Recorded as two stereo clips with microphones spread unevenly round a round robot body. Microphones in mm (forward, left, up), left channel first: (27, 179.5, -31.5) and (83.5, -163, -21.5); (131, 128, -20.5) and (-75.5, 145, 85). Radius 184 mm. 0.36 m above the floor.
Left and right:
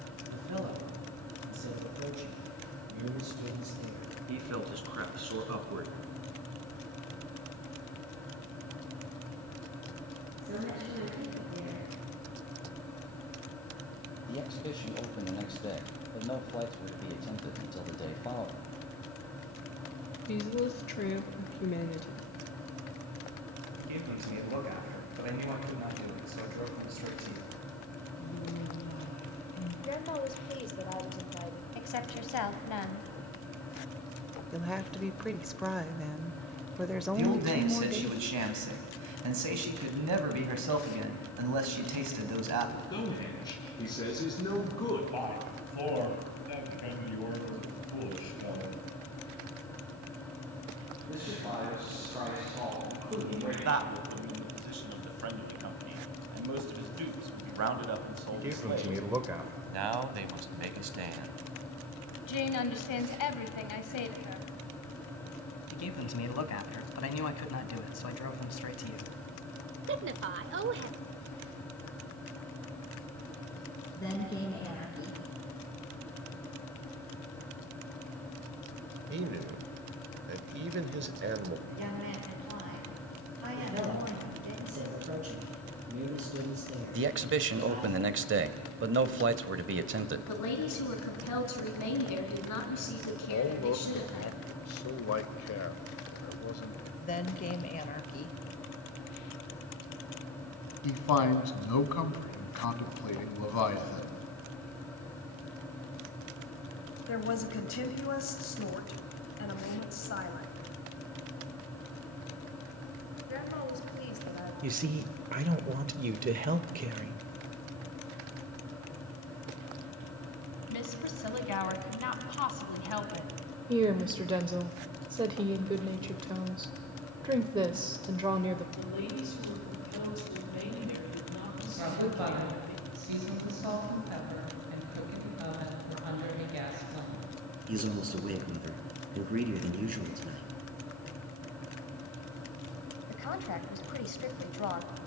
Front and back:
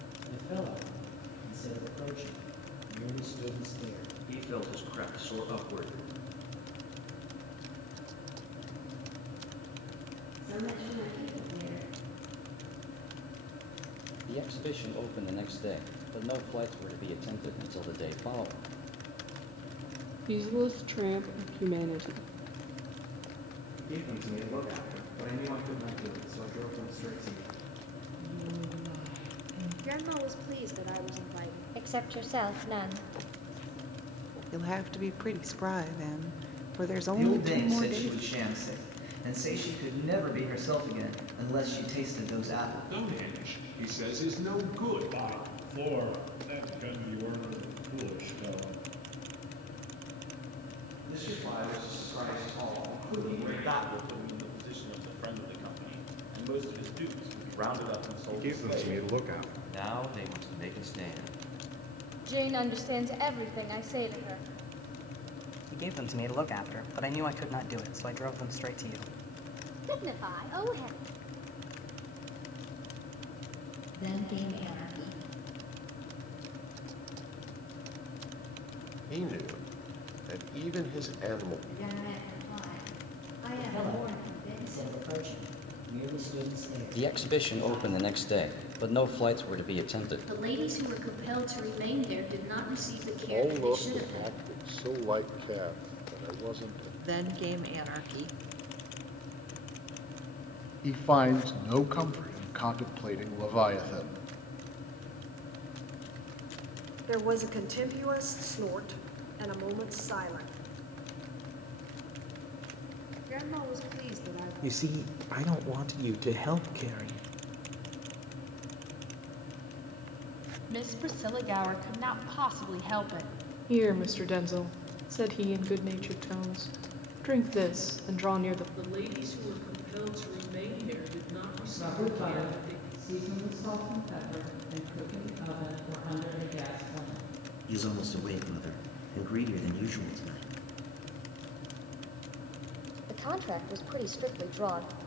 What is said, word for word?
The fellow, instead of approaching, merely stood and stared. He felt his crack soar upward. So much to my people there. The exhibition opened the next day, but no flights were to be attempted until the day following. Useless tramp of humanity. He pleased me to look at him, but I knew I could not do it, so I drove him straight to you. Grandma was pleased that I was invited. Except yourself, none. You'll have to be pretty spry then, for there's only two more days. The old dame said she was sham sick, and say she could never be herself again unless she tasted those apples. Stonehenge, he says, is no good. Why? For that can be ordered foolish stone. Mister Five was a surprise call. Couldn't wait. That would put him in the position of the friend of the company, and most of his dupes would be rounded up and sold. He gives me a lookout. Now they must make a stand. Jane understands everything I say to her. He gave them to me to look after, but I knew I could not do it, so I drove them straight to you. Dignify, oh heaven. Then came anarchy. He knew that even his animal... Young man replied, I have no one. Instead of approaching, merely stood and stared. The exhibition opened the next day, but no flights were to be attempted. The ladies who were compelled to remain there did not receive the care that they should have had. So like cat that I wasn't. Then came anarchy. He finds no comfort in contemplating Leviathan. There was a continuous snort and a moment's silence. Grandma was pleased that I... You see, I don't want you to help Carrie. Miss Priscilla Gower could not possibly help it. Here, Mister Denzel, said he in good-natured tones. Drink this, and draw near the... The ladies who were compelled to remain there did not receive... Rub with butter, season with salt and pepper, and cook in the oven or under a gas flame. He's almost awake, Mother. You're greedier than usual tonight. The contract was pretty strictly drawn.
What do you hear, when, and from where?
0.3 s a man speaking: 55° right, 5 m; by 4.1 s 40° right, 6.5 m
4.3 s a man speaking: 35° right, 4 m
10.4 s a woman speaking: 145° right, 5.5 m
14.3 s a man speaking: 25° left, 1.5 m
20.3 s a woman speaking: 80° left, 0.9 m
23.8 s a man speaking: 100° right, 6 m
28.2 s a woman speaking: 165° left, 3.5 m
29.9 s a woman speaking: 150° left, 1.3 m
31.8 s a woman speaking: 95° left, 1.8 m
34.5 s a woman speaking: 10° left, 0.9 m
37.1 s a man speaking: 120° right, 2.5 m
42.9 s a man speaking: straight behind, 4.5 m
45.1 s a man speaking: 125° left, 5 m
51.1 s a man speaking: 165° right, 9 m
53.6 s a man speaking: 120° right, 2 m
58.3 s a man speaking: 150° right, 1.5 m
59.6 s a man speaking: 80° right, 1.8 m
62.3 s a woman speaking: 85° left, 2.5 m
65.7 s a man speaking: 60° left, 2.0 m
69.9 s a woman speaking: 70° right, 1.0 m
73.9 s a woman speaking: 20° left, 4 m
79.1 s a man speaking: 45° right, 1.5 m
81.7 s a woman speaking: 55° right, 8.5 m
83.5 s a man speaking: 150° right, 4.5 m
86.9 s a man speaking: 35° right, 1.4 m
90.3 s a woman speaking: 145° left, 4 m
93.3 s a man speaking: 85° left, 1.5 m
97.0 s a woman speaking: 150° left, 1.1 m
100.8 s a man speaking: 70° left, 2.5 m
107.1 s a woman speaking: 150° left, 1.7 m
113.3 s a woman speaking: 120° left, 3.5 m
114.6 s a man speaking: 60° right, 1.0 m
120.7 s a woman speaking: 100° left, 3 m
123.7 s a woman speaking: 15° right, 1.3 m
128.8 s a woman speaking: 145° left, 8 m
131.8 s a woman speaking: 100° right, 5 m
137.7 s a man speaking: 15° right, 3 m
143.1 s a woman speaking: 90° left, 2 m